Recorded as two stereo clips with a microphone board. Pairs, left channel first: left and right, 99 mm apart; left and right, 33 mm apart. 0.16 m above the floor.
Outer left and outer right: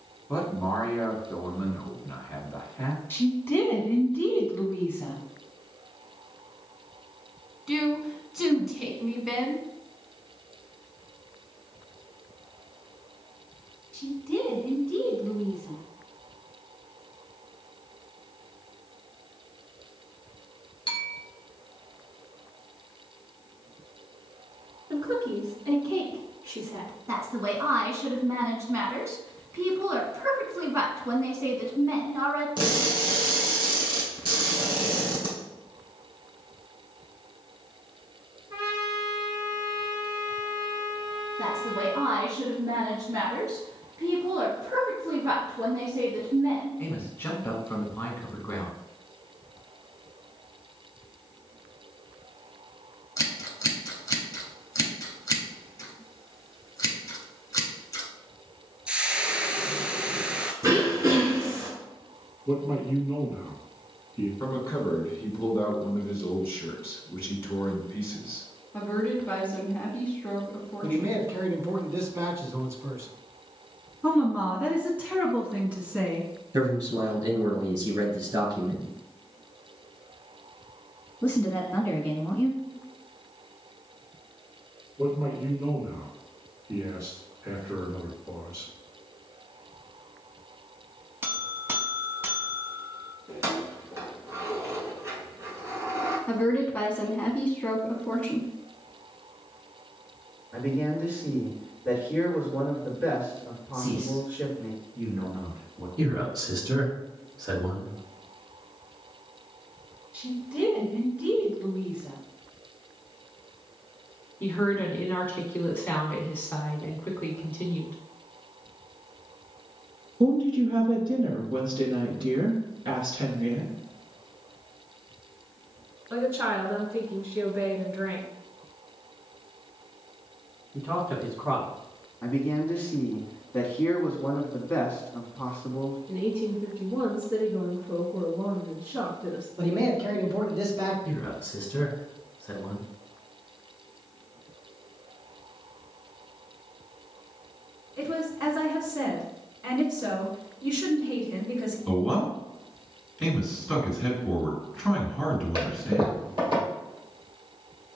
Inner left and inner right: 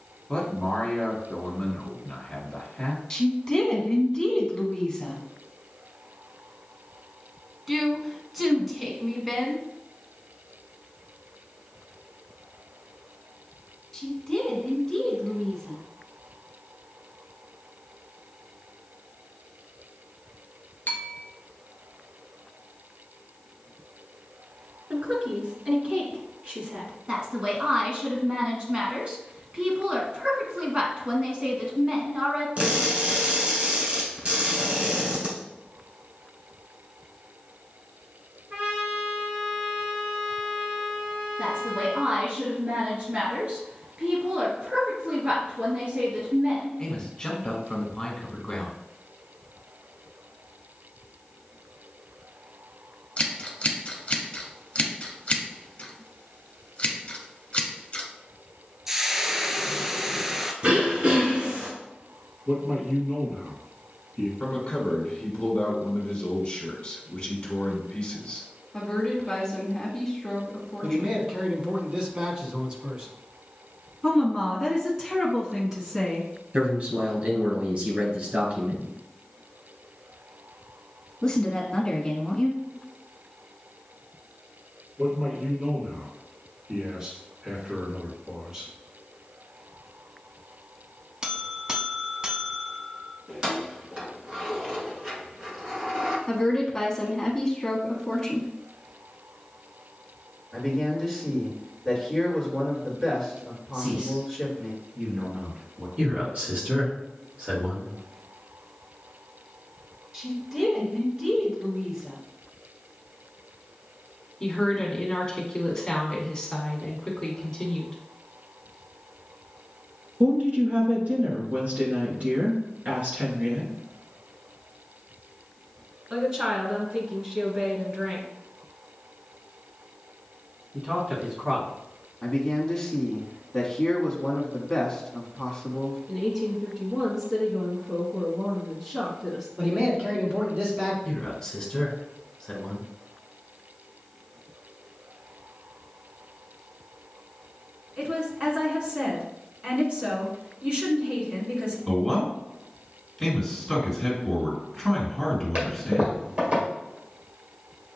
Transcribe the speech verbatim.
But Maria Philimonovna had the hat. She did, indeed, Louisa. Do, do take me, Ben. She did, indeed, Louisa. Some cookies and a cake, she said. That's the way I should have managed matters. People are perfectly right when they say that men are a... That's the way I should have managed matters. People are perfectly right when they say that men... Amos jumped up from the pine-covered ground. What might you know now? He... From a cupboard, he pulled out one of his old shirts, which he tore in pieces. Averted by some happy stroke of fortune. But he may have carried important dispatches on his person. Oh, Mamma, that is a terrible thing to say. Turpin smiled inwardly as he read this document. Listen to that thunder again, won't you? What might you know now? He asked after another pause. Averted by some happy stroke of fortune. I began to see that here was one of the best of possible Cease. shipmates. You know not what... You're up, sister, said one. She did, indeed, Louisa. He heard an inarticulate sound at his side and quickly continued. Whom did you have at dinner Wednesday night, dear? Asked Henriette. Like a child, unthinking, she obeyed and drank. He talked of his crop. I began to see that here was one of the best of possible... In eighteen fifty-one, steady-going folk were alarmed and shocked at us. But he may have carried important dispatch... You're up, sister, said one. It was as I have said, and if so, you shouldn't hate him because... Oh, what? Amos stuck his head forward, trying hard to understand.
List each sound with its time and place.
0.3 s a man speaking: 15° left (ahead or behind), 1.3 m
3.1 s a woman speaking: 20° left (ahead or behind), 1.0 m
7.7 s a woman speaking: 5° right (ahead or behind), 1.2 m
13.9 s a woman speaking: 10° left (ahead or behind), 1.8 m
20.9 s a bell: 60° left (ahead or behind), 0.8 m
24.9 s a woman speaking: 40° right (ahead or behind), 1.9 m
27.1 s a woman speaking: 30° right (ahead or behind), 1.3 m
32.6 s crushing: 50° right (ahead or behind), 2.0 m
38.5 s a trumpet: 55° right (ahead or behind), 2.5 m
41.4 s a woman speaking: 40° right (ahead or behind), 2.5 m
46.8 s a man speaking: 20° left (ahead or behind), 1.2 m
53.2 s scissors: 35° left (ahead or behind), 1.1 m
58.9 s frying: 10° right (ahead or behind), 0.5 m
60.6 s throat clearing: 40° right (ahead or behind), 2.5 m
62.5 s a man speaking: 20° right (ahead or behind), 1.4 m
64.4 s a man speaking: 25° left (ahead or behind), 1.3 m
68.7 s a woman speaking: 15° left (ahead or behind), 1.6 m
70.8 s a man speaking: 30° right (ahead or behind), 1.3 m
74.0 s a woman speaking: 15° right (ahead or behind), 1.5 m
76.5 s a man speaking: 45° right (ahead or behind), 2 m
81.2 s a woman speaking: 20° left (ahead or behind), 1.9 m
85.0 s a man speaking: 30° right (ahead or behind), 1.9 m
91.2 s a buzzer: 25° right (ahead or behind), 0.6 m
93.3 s keys jangling: 30° right (ahead or behind), 1.4 m
96.3 s a woman speaking: 15° left (ahead or behind), 1.1 m
100.5 s a man speaking: 15° right (ahead or behind), 2 m
103.7 s a man speaking: 25° right (ahead or behind), 1.8 m
106.0 s a man speaking: 45° right (ahead or behind), 2.5 m
110.1 s a woman speaking: 15° right (ahead or behind), 1.7 m
114.4 s a woman speaking: 20° left (ahead or behind), 1.3 m
120.2 s a woman speaking: 55° right (ahead or behind), 1.8 m
126.1 s a woman speaking: 25° right (ahead or behind), 1.5 m
130.7 s a man speaking: 25° right (ahead or behind), 1.6 m
132.2 s a man speaking: 15° left (ahead or behind), 1.1 m
136.1 s a woman speaking: 10° right (ahead or behind), 1.4 m
139.6 s a man speaking: 45° right (ahead or behind), 2.5 m
141.1 s a man speaking: 10° left (ahead or behind), 1.1 m
148.0 s a woman speaking: 45° right (ahead or behind), 1.8 m
151.9 s a man speaking: centre (ahead or behind), 2.5 m
155.6 s a toilet flushing: 55° right (ahead or behind), 1.9 m